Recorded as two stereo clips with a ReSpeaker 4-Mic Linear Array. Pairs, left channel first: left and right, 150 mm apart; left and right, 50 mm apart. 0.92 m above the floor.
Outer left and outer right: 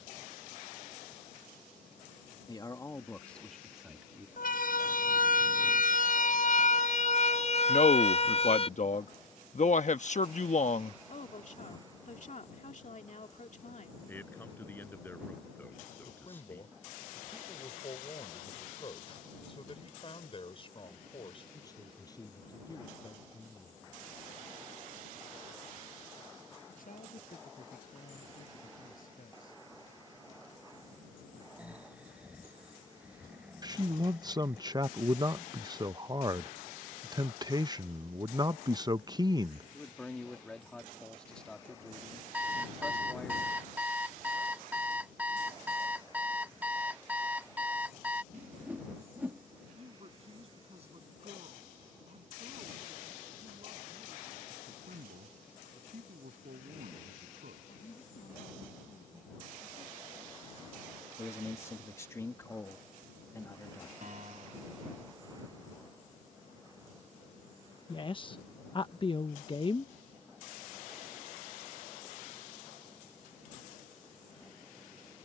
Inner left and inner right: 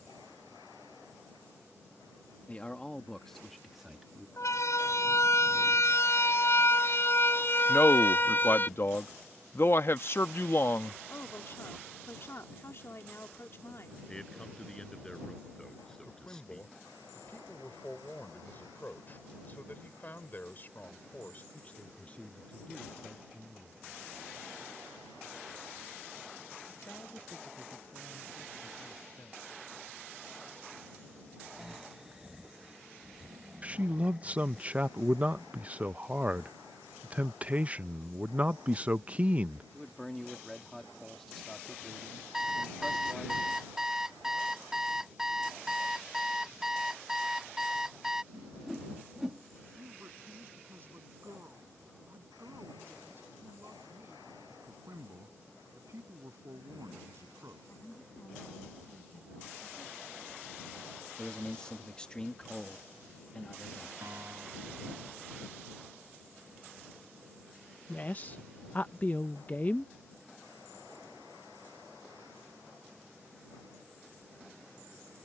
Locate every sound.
2.5 s a man speaking: 30° left (ahead or behind); by 4.3 s 15° right (ahead or behind)
4.4 s a siren: 75° left (ahead or behind); by 8.7 s 40° left (ahead or behind)
7.7 s a man speaking: 55° left (ahead or behind)
11.1 s a woman speaking: 55° left (ahead or behind)
14.1 s a man speaking: 15° left (ahead or behind)
15.9 s a man speaking: 40° left (ahead or behind)
21.5 s a man speaking: 25° left (ahead or behind)
26.7 s a man speaking: 65° left (ahead or behind)
31.6 s snoring: 10° right (ahead or behind)
33.6 s a man speaking: 25° right (ahead or behind)
39.7 s a man speaking: 5° left (ahead or behind)
42.3 s an alarm clock: 10° right (ahead or behind)
48.3 s a whoosh: 10° right (ahead or behind)
49.8 s a woman speaking: 45° right (ahead or behind)
54.5 s a man speaking: 70° right (ahead or behind)
57.7 s a woman speaking: 50° left (ahead or behind)
61.2 s a man speaking: 20° left (ahead or behind)
64.0 s a piano: 55° right (ahead or behind)
67.9 s a woman speaking: 35° left (ahead or behind)